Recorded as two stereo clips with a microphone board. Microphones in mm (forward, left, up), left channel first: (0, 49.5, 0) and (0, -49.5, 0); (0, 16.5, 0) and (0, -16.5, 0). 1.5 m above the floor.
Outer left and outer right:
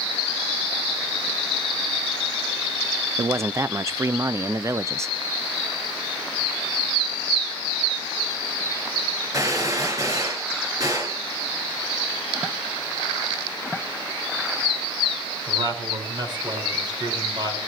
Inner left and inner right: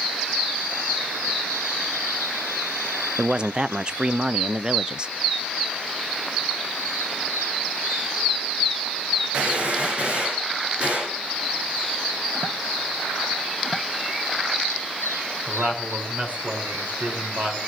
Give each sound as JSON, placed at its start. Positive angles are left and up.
{"t": 3.2, "sound": "a man speaking", "side_deg": -25, "distance_m": 0.7}
{"t": 9.3, "sound": "a gunshot", "side_deg": -35, "distance_m": 9.5}
{"t": 15.5, "sound": "a man speaking", "side_deg": -45, "distance_m": 5.5}